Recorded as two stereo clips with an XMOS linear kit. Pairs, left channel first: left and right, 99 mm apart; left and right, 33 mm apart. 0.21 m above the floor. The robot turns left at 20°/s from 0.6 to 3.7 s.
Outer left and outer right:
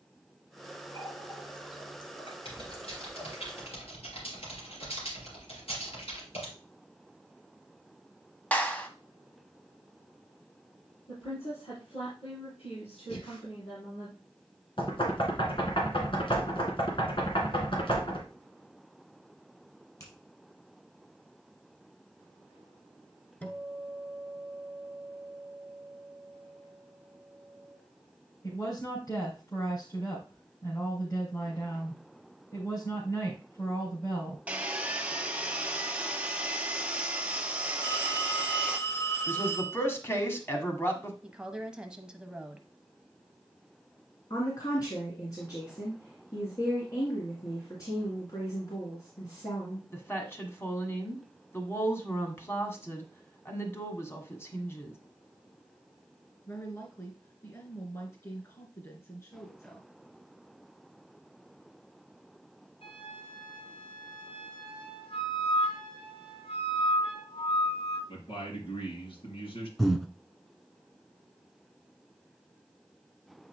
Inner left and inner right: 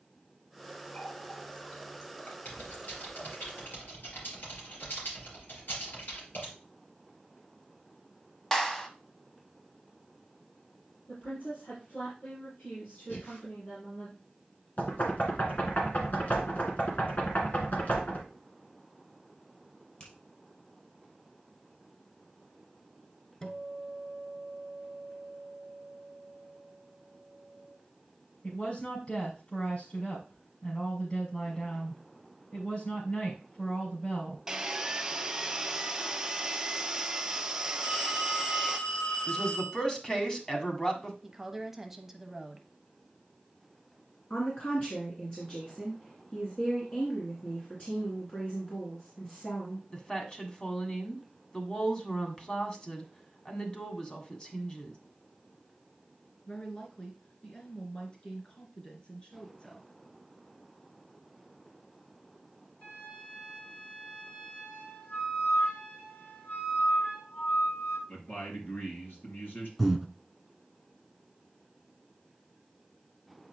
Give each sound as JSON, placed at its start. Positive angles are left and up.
{"t": 0.9, "sound": "a running tap", "side_deg": 35, "distance_m": 2.0}
{"t": 2.5, "sound": "typing on a keyboard", "side_deg": 60, "distance_m": 4.0}
{"t": 8.5, "sound": "a clap", "side_deg": 15, "distance_m": 1.1}
{"t": 11.1, "sound": "a woman speaking", "side_deg": 75, "distance_m": 4.5}
{"t": 13.1, "sound": "breathing", "side_deg": 70, "distance_m": 4.0}
{"t": 14.8, "sound": "knocking", "side_deg": 60, "distance_m": 2.5}
{"t": 20.0, "sound": "a finger snap", "side_deg": 35, "distance_m": 4.0}
{"t": 23.4, "sound": "a guitar", "side_deg": 15, "distance_m": 1.3}
{"t": 28.4, "sound": "a woman speaking", "side_deg": 35, "distance_m": 3.0}
{"t": 34.5, "sound": "sawing", "side_deg": -15, "distance_m": 0.8}
{"t": 37.8, "sound": "a phone ringing", "side_deg": 30, "distance_m": 4.5}
{"t": 39.3, "sound": "a man speaking", "side_deg": 25, "distance_m": 1.6}
{"t": 41.2, "sound": "a woman speaking", "side_deg": -10, "distance_m": 1.0}
{"t": 44.3, "sound": "a woman speaking", "side_deg": 40, "distance_m": 2.0}
{"t": 49.9, "sound": "a woman speaking", "side_deg": 25, "distance_m": 1.7}
{"t": 56.5, "sound": "a woman speaking", "side_deg": 25, "distance_m": 3.0}
{"t": 62.8, "sound": "a flute", "side_deg": 65, "distance_m": 2.5}
{"t": 68.1, "sound": "a man speaking", "side_deg": 65, "distance_m": 4.5}
{"t": 69.8, "sound": "breathing", "side_deg": 0, "distance_m": 0.8}